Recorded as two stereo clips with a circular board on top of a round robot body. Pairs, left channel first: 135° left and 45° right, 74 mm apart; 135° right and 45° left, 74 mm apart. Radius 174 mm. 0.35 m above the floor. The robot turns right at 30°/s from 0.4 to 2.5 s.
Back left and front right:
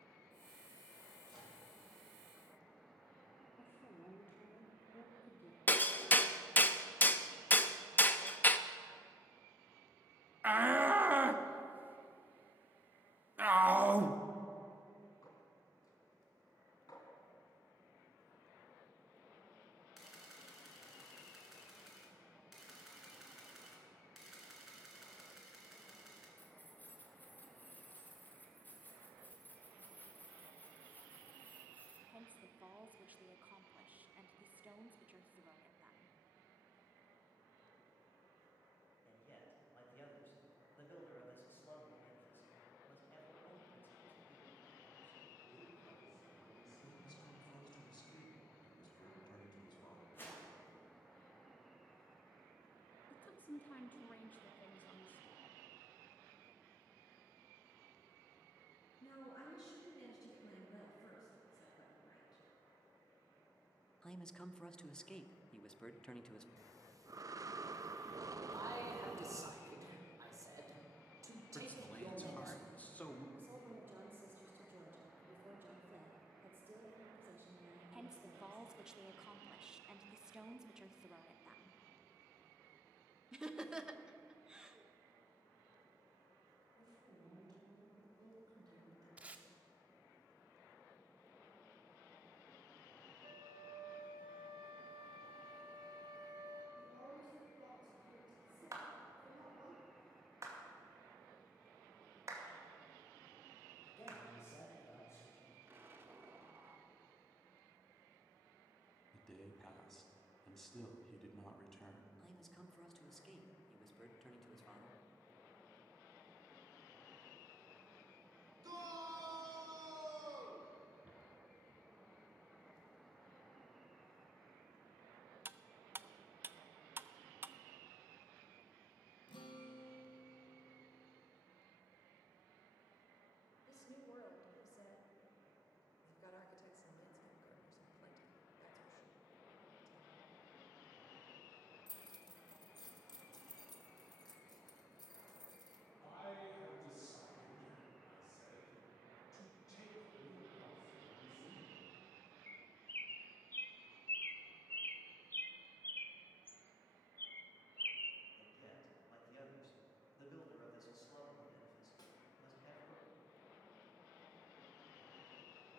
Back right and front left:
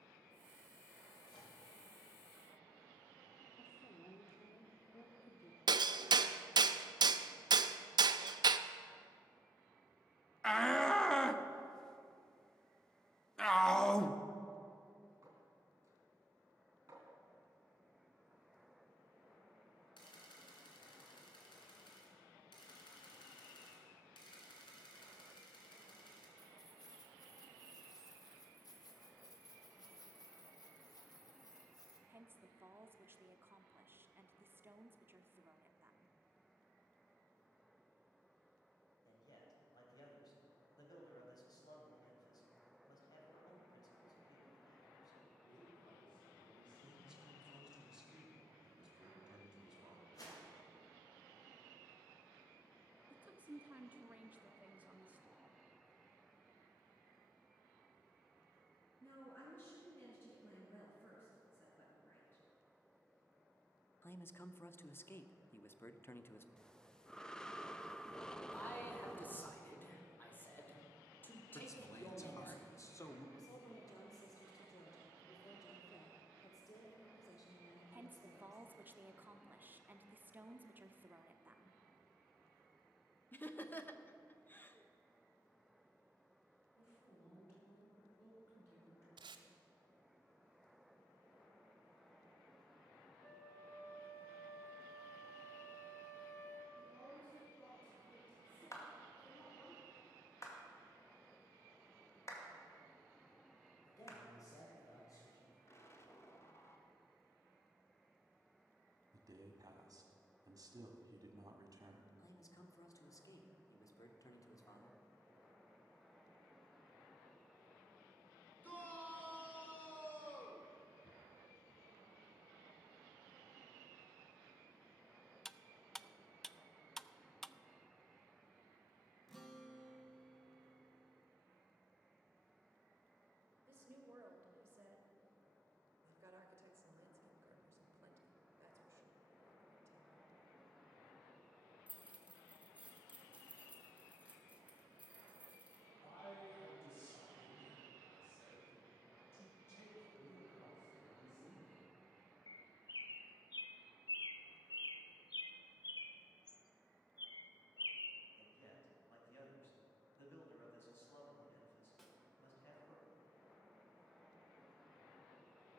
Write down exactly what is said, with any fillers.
Hence the falls which they accomplish, and the stones which are thrown at them. And yet, like the others, the builder of this swaddling edifice must have her own principles. It took some time to arrange the things on the stool. No, I'm sure you managed to plan well first. Time has come for us to escape, he whispered, turning to his... I have decided, I said, to take your part. So... Hence the falls which they accomplish, and the stones which are thrown at them. The day passed, and still he did not return. Time has come for us to escape, he whispered, turning to his father. Go! This new world, he said. They've got architects and landscape gardeners in plenty, that's for sure. I have decided, I said, to take the house from the And yet, like the others, the builder of this swaddling edifice must have her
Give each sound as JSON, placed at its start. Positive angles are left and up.
{"t": 1.3, "sound": "a microwave", "azimuth_deg": -145, "distance_m": 4.0}
{"t": 3.6, "sound": "a woman speaking", "azimuth_deg": -175, "distance_m": 1.2}
{"t": 5.7, "sound": "hammering", "azimuth_deg": 70, "distance_m": 0.5}
{"t": 10.4, "sound": "a shout", "azimuth_deg": -65, "distance_m": 0.9}
{"t": 15.2, "sound": "a clink", "azimuth_deg": 100, "distance_m": 3.0}
{"t": 20.0, "sound": "a camera shutter", "azimuth_deg": -130, "distance_m": 2.5}
{"t": 26.4, "sound": "keys jangling", "azimuth_deg": -160, "distance_m": 1.5}
{"t": 32.1, "sound": "a woman speaking", "azimuth_deg": 10, "distance_m": 1.0}
{"t": 39.0, "sound": "a man speaking", "azimuth_deg": -160, "distance_m": 3.0}
{"t": 45.4, "sound": "a man speaking", "azimuth_deg": -135, "distance_m": 5.5}
{"t": 46.8, "sound": "a man speaking", "azimuth_deg": 125, "distance_m": 3.0}
{"t": 50.1, "sound": "a whoosh", "azimuth_deg": -165, "distance_m": 3.5}
{"t": 53.1, "sound": "a woman speaking", "azimuth_deg": 95, "distance_m": 0.8}
{"t": 59.0, "sound": "a woman speaking", "azimuth_deg": 165, "distance_m": 4.5}
{"t": 64.0, "sound": "a man speaking", "azimuth_deg": -155, "distance_m": 0.9}
{"t": 66.6, "sound": "breathing", "azimuth_deg": -55, "distance_m": 0.6}
{"t": 68.5, "sound": "a man speaking", "azimuth_deg": -75, "distance_m": 2.5}
{"t": 71.5, "sound": "a man speaking", "azimuth_deg": -160, "distance_m": 1.7}
{"t": 73.3, "sound": "a woman speaking", "azimuth_deg": -105, "distance_m": 1.5}
{"t": 77.9, "sound": "a woman speaking", "azimuth_deg": 25, "distance_m": 1.1}
{"t": 83.3, "sound": "laughter", "azimuth_deg": -115, "distance_m": 1.1}
{"t": 86.8, "sound": "a woman speaking", "azimuth_deg": -75, "distance_m": 5.0}
{"t": 89.2, "sound": "tape being pulled", "azimuth_deg": 30, "distance_m": 0.6}
{"t": 93.2, "sound": "a flute", "azimuth_deg": -70, "distance_m": 2.5}
{"t": 96.8, "sound": "a woman speaking", "azimuth_deg": -60, "distance_m": 5.5}
{"t": 98.7, "sound": "a clap", "azimuth_deg": -90, "distance_m": 2.5}
{"t": 103.8, "sound": "a man speaking", "azimuth_deg": -175, "distance_m": 2.5}
{"t": 105.7, "sound": "an explosion", "azimuth_deg": -95, "distance_m": 1.5}
{"t": 109.1, "sound": "a man speaking", "azimuth_deg": 60, "distance_m": 1.5}
{"t": 112.2, "sound": "a man speaking", "azimuth_deg": -140, "distance_m": 1.8}
{"t": 118.6, "sound": "a shout", "azimuth_deg": -65, "distance_m": 3.0}
{"t": 121.0, "sound": "footsteps", "azimuth_deg": -115, "distance_m": 1.2}
{"t": 125.5, "sound": "cutlery clinking", "azimuth_deg": -55, "distance_m": 0.5}
{"t": 129.3, "sound": "a guitar", "azimuth_deg": 140, "distance_m": 0.6}
{"t": 133.7, "sound": "a woman speaking", "azimuth_deg": 105, "distance_m": 2.5}
{"t": 136.0, "sound": "a woman speaking", "azimuth_deg": 100, "distance_m": 1.9}
{"t": 141.9, "sound": "keys jangling", "azimuth_deg": 120, "distance_m": 1.3}
{"t": 146.0, "sound": "a man speaking", "azimuth_deg": 170, "distance_m": 3.5}
{"t": 150.2, "sound": "a man speaking", "azimuth_deg": -80, "distance_m": 5.0}
{"t": 152.5, "sound": "a bird", "azimuth_deg": -160, "distance_m": 0.6}
{"t": 158.4, "sound": "a man speaking", "azimuth_deg": 170, "distance_m": 3.5}
{"t": 162.0, "sound": "a snare drum", "azimuth_deg": 140, "distance_m": 2.0}